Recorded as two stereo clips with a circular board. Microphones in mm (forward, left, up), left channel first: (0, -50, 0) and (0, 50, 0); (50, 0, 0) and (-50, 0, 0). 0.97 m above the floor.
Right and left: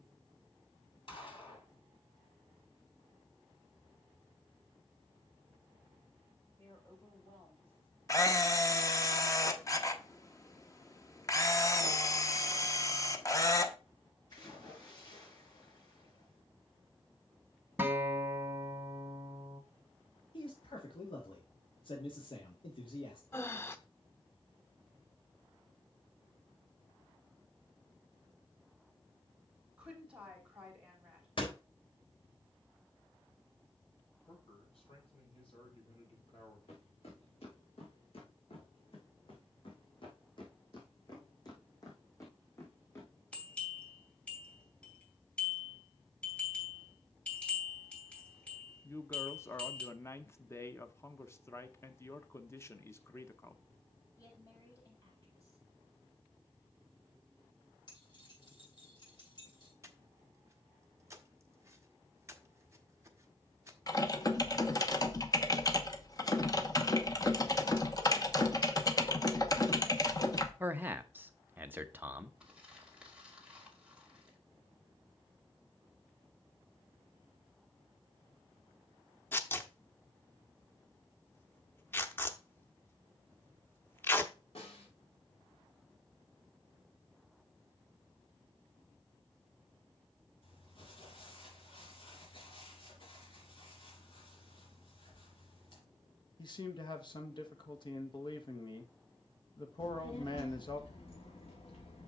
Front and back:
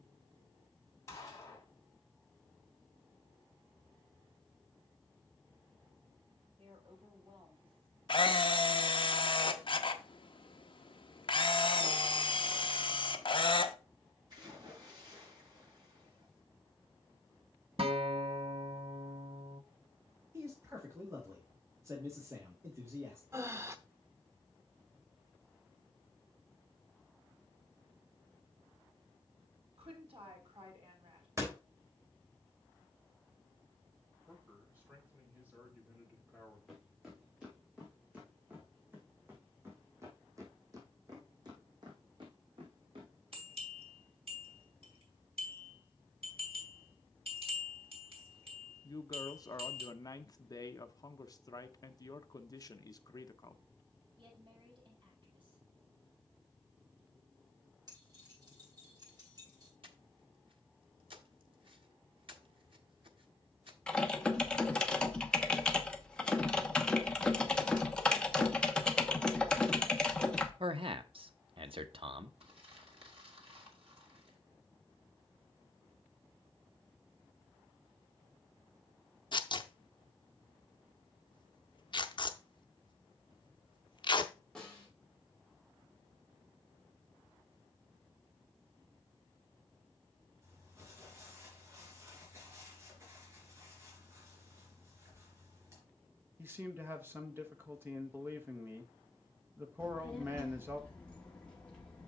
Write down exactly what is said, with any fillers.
He is perfectly lovely, said Missus Sam, enthusiastic. Couldn't I? Cried Anne Rat. Hooker, strengthening his argumentative power. You girls are on your ninth day of hunger strike and your condition is critical. We had married an actress. Perhaps, answered Tom. He seemed to have some difficulty in believing me. The poor old man is all...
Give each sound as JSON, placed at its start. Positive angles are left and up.
{"t": 1.1, "sound": "a gunshot", "azimuth_deg": -60, "distance_m": 3.0}
{"t": 6.6, "sound": "a woman speaking", "azimuth_deg": -150, "distance_m": 5.0}
{"t": 8.1, "sound": "a camera shutter", "azimuth_deg": -30, "distance_m": 0.9}
{"t": 14.3, "sound": "a splash", "azimuth_deg": -135, "distance_m": 4.5}
{"t": 17.8, "sound": "a guitar", "azimuth_deg": 160, "distance_m": 1.0}
{"t": 20.3, "sound": "a man speaking", "azimuth_deg": -120, "distance_m": 1.9}
{"t": 23.3, "sound": "breathing", "azimuth_deg": -140, "distance_m": 0.7}
{"t": 29.8, "sound": "a woman speaking", "azimuth_deg": 170, "distance_m": 3.0}
{"t": 31.4, "sound": "a door slam", "azimuth_deg": -120, "distance_m": 3.5}
{"t": 34.2, "sound": "a man speaking", "azimuth_deg": -105, "distance_m": 4.5}
{"t": 36.7, "sound": "footsteps", "azimuth_deg": -90, "distance_m": 4.5}
{"t": 43.3, "sound": "a bell", "azimuth_deg": -165, "distance_m": 3.0}
{"t": 48.8, "sound": "a woman speaking", "azimuth_deg": -35, "distance_m": 0.8}
{"t": 54.2, "sound": "a woman speaking", "azimuth_deg": -145, "distance_m": 6.0}
{"t": 57.9, "sound": "keys jangling", "azimuth_deg": -130, "distance_m": 5.5}
{"t": 59.8, "sound": "breathing", "azimuth_deg": 150, "distance_m": 1.0}
{"t": 63.9, "sound": "typing on a keyboard", "azimuth_deg": -75, "distance_m": 0.9}
{"t": 70.6, "sound": "a man speaking", "azimuth_deg": 160, "distance_m": 0.8}
{"t": 72.4, "sound": "crumpling", "azimuth_deg": 170, "distance_m": 2.5}
{"t": 79.3, "sound": "tearing paper", "azimuth_deg": -25, "distance_m": 0.8}
{"t": 84.5, "sound": "a snare drum", "azimuth_deg": -85, "distance_m": 4.0}
{"t": 90.4, "sound": "crumpling", "azimuth_deg": -120, "distance_m": 3.5}
{"t": 96.4, "sound": "a man speaking", "azimuth_deg": -115, "distance_m": 1.3}
{"t": 99.8, "sound": "a child speaking", "azimuth_deg": -80, "distance_m": 1.1}